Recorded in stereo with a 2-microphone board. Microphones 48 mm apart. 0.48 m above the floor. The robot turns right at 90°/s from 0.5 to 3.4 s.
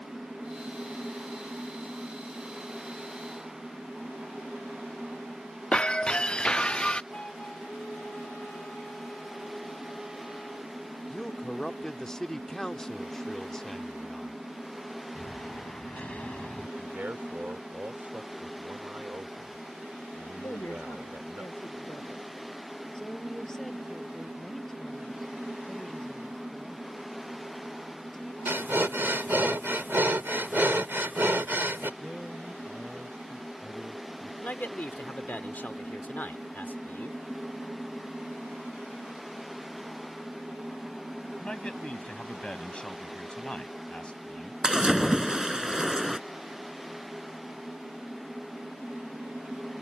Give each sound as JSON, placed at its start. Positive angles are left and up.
{"t": 5.7, "sound": "breaking glass", "side_deg": 20}
{"t": 7.1, "sound": "a flute", "side_deg": 25}
{"t": 11.1, "sound": "a man speaking", "side_deg": 10}
{"t": 15.1, "sound": "an explosion", "side_deg": 30}
{"t": 16.8, "sound": "a man speaking", "side_deg": -40}
{"t": 20.4, "sound": "a woman speaking", "side_deg": 55}
{"t": 22.9, "sound": "a woman speaking", "side_deg": 10}
{"t": 28.4, "sound": "breathing", "side_deg": -50}
{"t": 32.0, "sound": "a man speaking", "side_deg": 15}
{"t": 34.4, "sound": "a man speaking", "side_deg": 40}
{"t": 41.4, "sound": "a man speaking", "side_deg": 20}
{"t": 44.6, "sound": "a splash", "side_deg": -15}